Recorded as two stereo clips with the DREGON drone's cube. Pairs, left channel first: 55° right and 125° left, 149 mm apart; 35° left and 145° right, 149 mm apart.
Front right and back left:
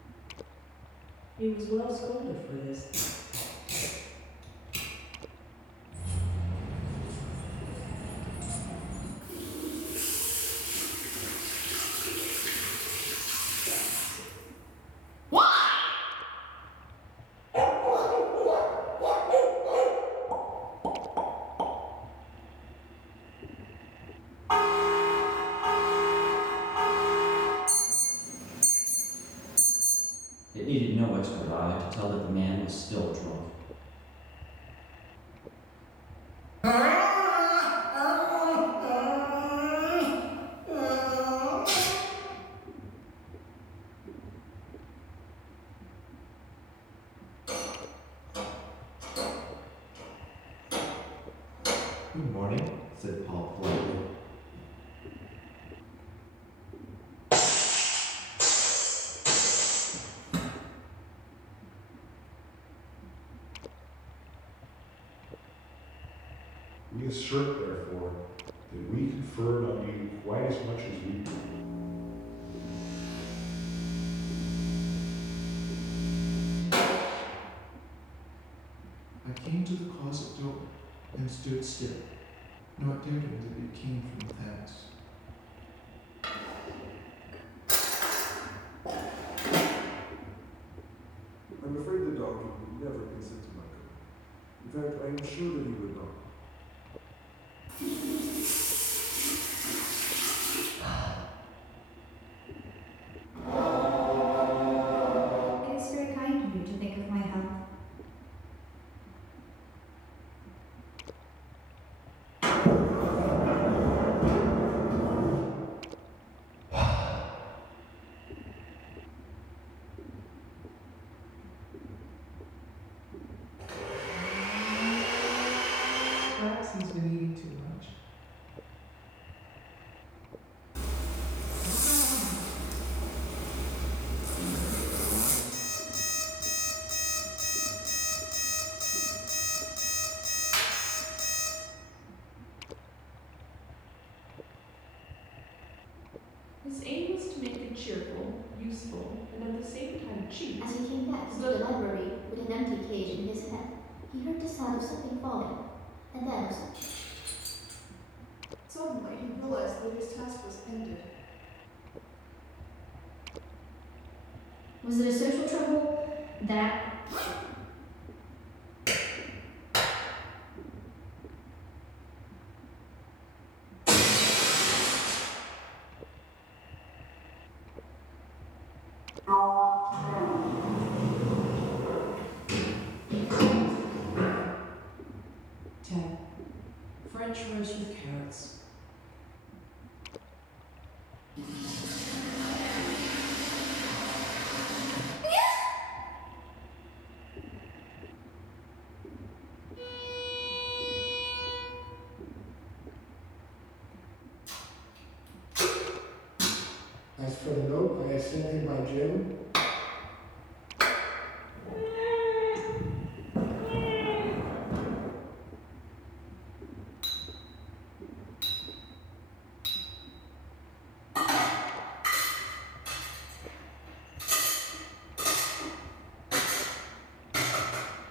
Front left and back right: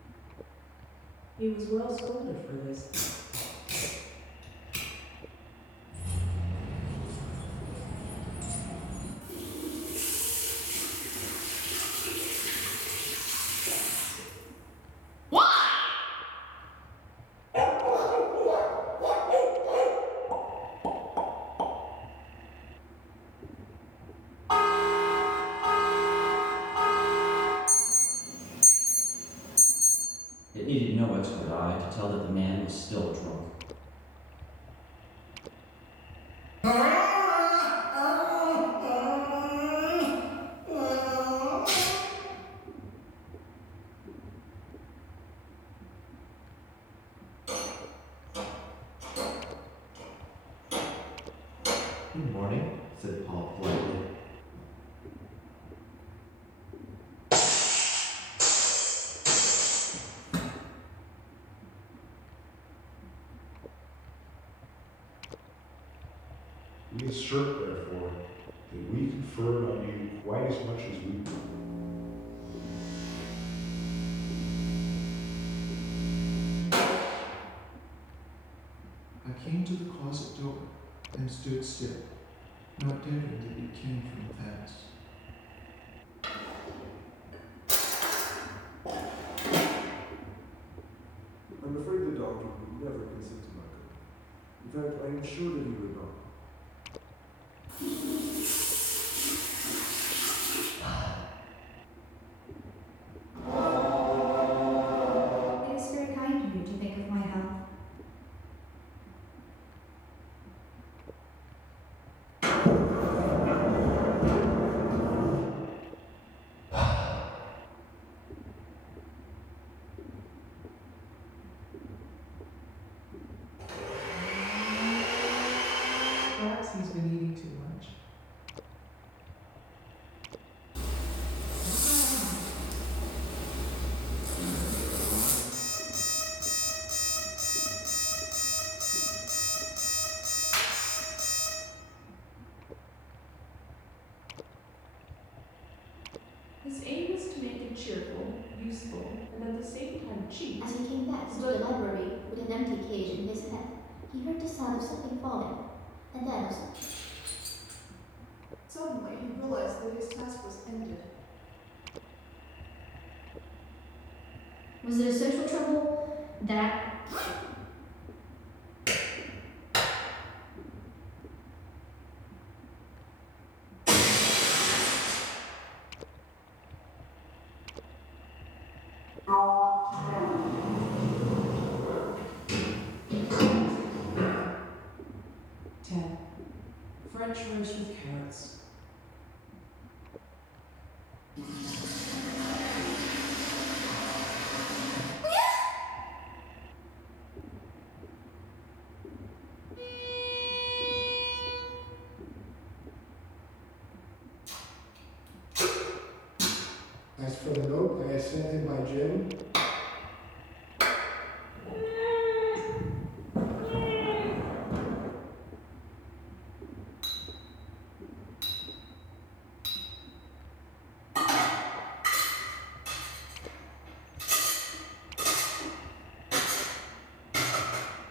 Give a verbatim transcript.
He was well scolded for this. It needed no extra eye to tell that the man was still drunk. Good morning, said Paul politely. We assert, therefore, that we conferred on you quite as much as we do. I came to the closet door and stood still, not doubting that it came from thence. I'm afraid the doctor would never consent to my coming. In fact, I am sure that he would not. It is very kind of you to think of my health. Perhaps he's been eating too much. His aim was to make it cheerful, useful, and at the same time cheap. As he came back to the library with an empty cage in his hand, he heard the sound of something falling, and then suddenly he realized that his task was ended. Was it a social trouble that... ten. French roast with carrots. As for the note that I sent in by Jim,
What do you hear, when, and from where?
1.4 s a woman speaking: 155° right, 1.7 m; by 2.8 s 140° left, 1.9 m
2.9 s tape being pulled: 110° left, 1.4 m
5.9 s keys jangling: 135° right, 1.6 m
9.2 s a running tap: 160° right, 1.1 m
15.3 s a shout: 135° left, 1.1 m
17.5 s a dog barking: 110° right, 1.1 m
20.3 s a pop: 75° left, 0.5 m
24.5 s a buzzer: straight behind, 0.8 m
27.7 s an alarm: 30° left, 1.5 m
30.5 s a man speaking: 20° right, 1.3 m
36.6 s crying: 20° left, 1.1 m
41.6 s tearing paper: 100° right, 1.5 m
47.5 s a rattle: 110° right, 0.9 m
52.1 s a man speaking: 155° left, 1.2 m
53.6 s dishes clattering: 105° right, 1.6 m
57.3 s breaking glass: 135° right, 1.5 m
59.9 s a drawer: 85° left, 0.5 m
66.9 s a man speaking: 30° right, 1.8 m
71.2 s a microwave: 95° right, 1.9 m
76.7 s a gunshot: 100° right, 0.6 m
79.2 s a man speaking: 140° left, 1.1 m
86.2 s a drawer: straight behind, 1.0 m
91.6 s a man speaking: 115° right, 1.3 m
97.7 s a running tap: 175° right, 1.3 m
100.8 s breathing: 75° left, 0.5 m
103.3 s singing: 115° right, 0.8 m
105.6 s a woman speaking: 70° left, 1.1 m
112.4 s a sliding door: 135° right, 2.0 m
116.7 s breathing: 85° left, 0.9 m
123.6 s a blender: 160° right, 1.2 m
126.4 s a woman speaking: 120° left, 1.2 m
130.8 s a zipper: 5° left, 0.5 m
135.5 s an alarm clock: 100° right, 0.6 m
140.5 s a clap: 80° left, 1.0 m
146.6 s a woman speaking: 10° left, 1.0 m
150.6 s a woman speaking: 175° right, 1.2 m
156.7 s keys jangling: 90° right, 1.7 m
158.7 s a woman speaking: 35° right, 1.6 m
164.8 s a woman speaking: 110° left, 1.1 m
167.1 s a zipper: 160° left, 0.7 m
168.9 s a clap: 110° right, 1.7 m
173.9 s breaking glass: 110° right, 1.3 m
179.3 s a sliding door: 60° left, 1.5 m
185.8 s a woman speaking: 155° right, 1.1 m
191.4 s a toilet flushing: 90° left, 1.4 m
195.2 s a gasp: 30° right, 0.5 m
199.8 s a violin: 105° left, 1.1 m
204.5 s tape being pulled: 155° right, 1.4 m
207.2 s a man speaking: 110° right, 1.6 m
209.5 s a clap: 140° right, 1.2 m
211.5 s a cat meowing: 20° right, 0.5 m
213.3 s a sliding door: 170° left, 0.6 m
217.0 s a clink: 105° right, 0.6 m
221.2 s dishes clattering: 115° right, 1.9 m